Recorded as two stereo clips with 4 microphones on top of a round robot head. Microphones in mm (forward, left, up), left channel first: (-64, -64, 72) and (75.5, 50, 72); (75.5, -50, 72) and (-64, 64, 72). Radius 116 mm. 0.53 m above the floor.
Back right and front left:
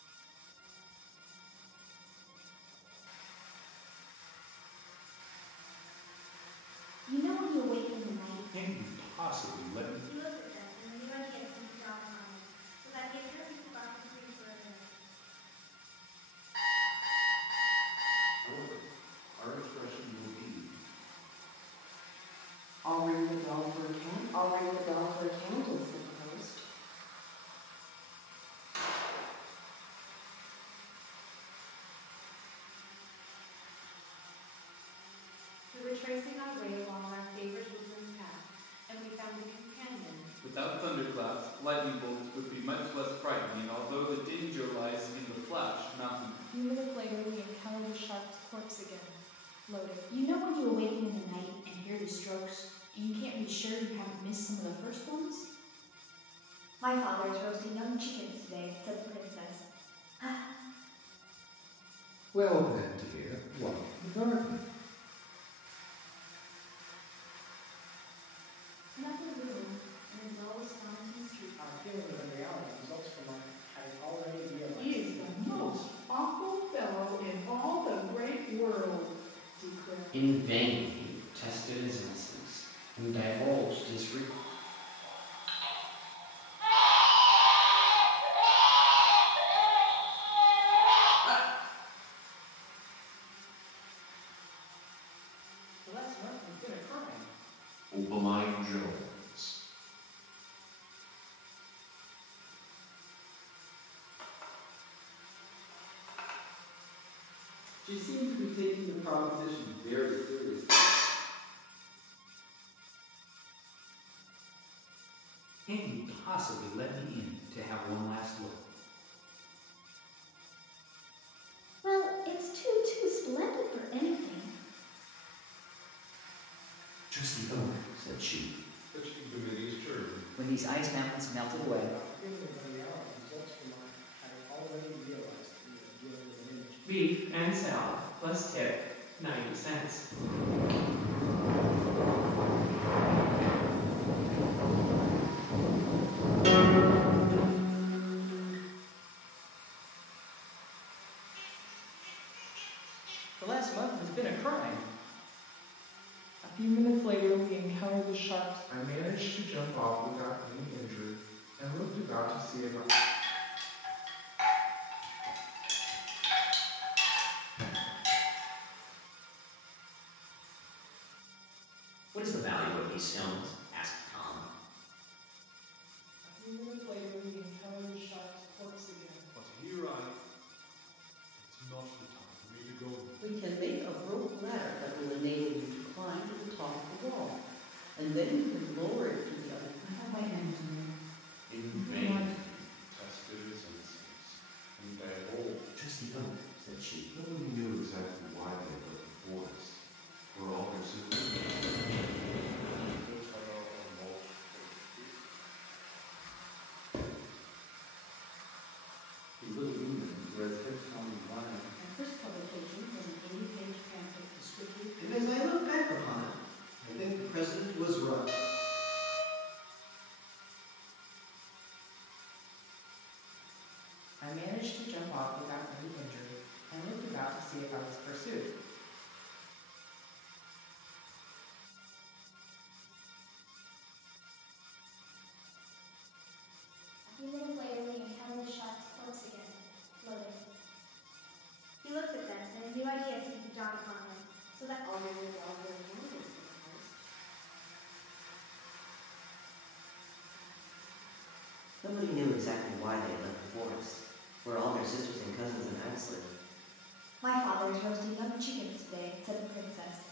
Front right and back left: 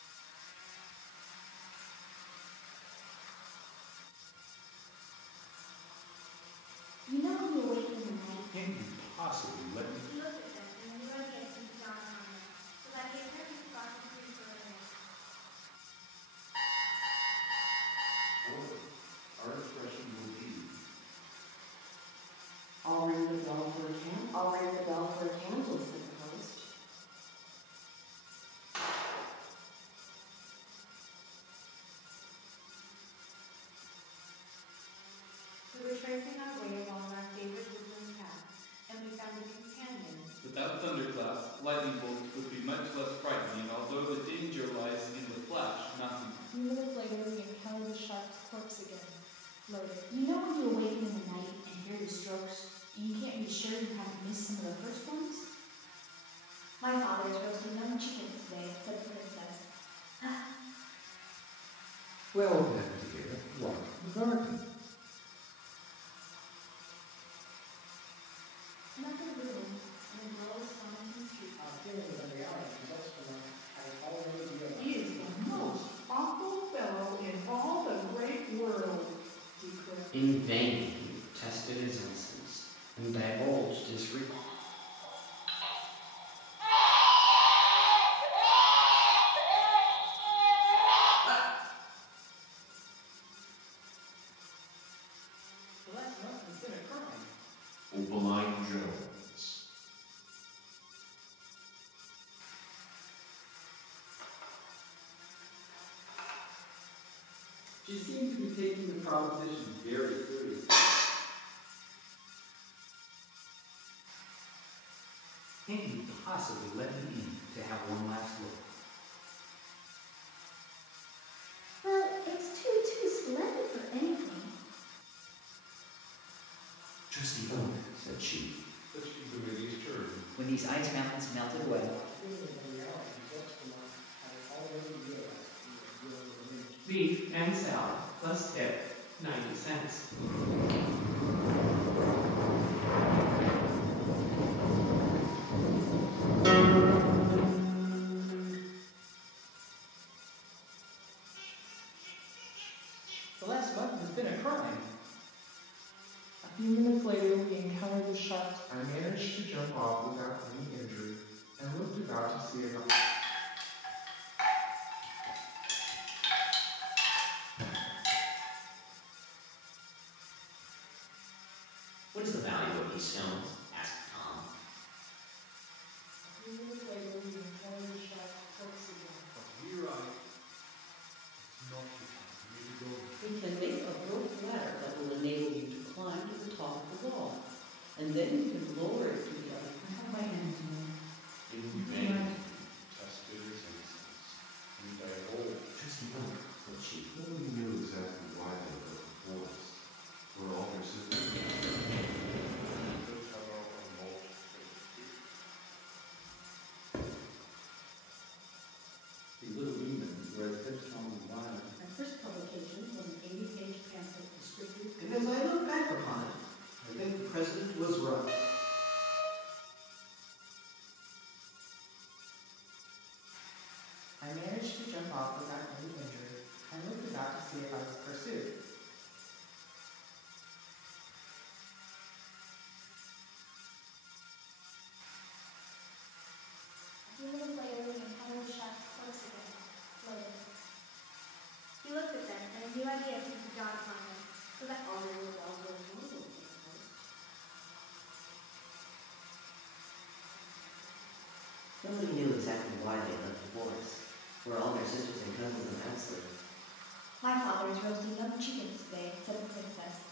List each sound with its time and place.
7.1 s a woman speaking: 30° left, 0.8 m
8.5 s a man speaking: straight ahead, 0.8 m
10.1 s a woman speaking: 95° right, 1.3 m
16.5 s an alarm clock: 60° left, 1.2 m
18.4 s a man speaking: 75° right, 1.4 m
22.8 s a woman speaking: 125° left, 1.0 m
24.3 s a woman speaking: 165° right, 0.9 m
28.7 s a gunshot: 55° left, 0.8 m
35.7 s a woman speaking: 60° right, 1.3 m
40.4 s a man speaking: 30° right, 1.0 m
46.4 s a woman speaking: 35° right, 0.6 m
50.1 s a woman speaking: 165° right, 0.7 m
56.8 s a woman speaking: 35° right, 1.1 m
62.3 s a man speaking: 115° right, 0.9 m
69.0 s a woman speaking: 10° left, 1.3 m
71.6 s a man speaking: 60° right, 1.1 m
74.8 s a woman speaking: 80° right, 1.9 m
80.1 s a man speaking: 20° left, 1.9 m
84.3 s a baby crying: 60° left, 0.7 m
91.2 s a shout: 100° right, 1.1 m
95.9 s a man speaking: 65° right, 2.0 m
97.9 s a man speaking: 55° right, 1.8 m
104.2 s a running tap: 55° right, 0.7 m
107.8 s a man speaking: 75° right, 1.1 m
110.7 s dishes clattering: 105° right, 1.7 m
115.7 s a man speaking: 120° right, 1.9 m
121.8 s a woman speaking: 100° right, 0.8 m
127.1 s a man speaking: 5° right, 1.1 m
128.9 s a man speaking: 95° right, 1.5 m
130.4 s a man speaking: 25° right, 0.8 m
131.9 s a man speaking: 85° right, 1.0 m
136.8 s a woman speaking: 40° right, 1.8 m
140.1 s snoring: 45° right, 0.6 m
146.4 s a guitar: 80° left, 0.7 m
151.3 s a squeak: 110° right, 0.6 m
153.4 s a man speaking: 135° left, 0.8 m
156.4 s a woman speaking: 70° right, 0.6 m
158.7 s a man speaking: 10° left, 1.8 m
162.9 s a chime: 15° right, 0.9 m
167.6 s a thud: 165° right, 0.5 m
172.1 s a man speaking: 85° right, 1.2 m
176.2 s a woman speaking: 5° left, 1.4 m
179.3 s a man speaking: 175° right, 0.7 m
183.2 s a woman speaking: 100° left, 0.8 m
189.8 s a woman speaking: 25° left, 1.0 m
191.5 s a man speaking: 95° left, 0.9 m
195.8 s a man speaking: 35° left, 2.0 m
197.1 s a man speaking: 35° right, 1.8 m
201.1 s a bell: 175° left, 0.5 m
203.1 s hammering: 25° left, 0.8 m
209.4 s a man speaking: 70° right, 1.2 m
211.8 s a woman speaking: 155° left, 0.7 m
215.0 s a man speaking: 115° right, 1.8 m
218.3 s an alarm: 115° right, 0.6 m
224.2 s a man speaking: 160° right, 0.8 m
237.1 s a woman speaking: 25° left, 1.2 m
241.8 s a woman speaking: 105° right, 0.9 m
244.8 s a woman speaking: 30° right, 1.5 m
251.8 s a man speaking: 60° right, 1.0 m
257.2 s a woman speaking: 20° right, 0.9 m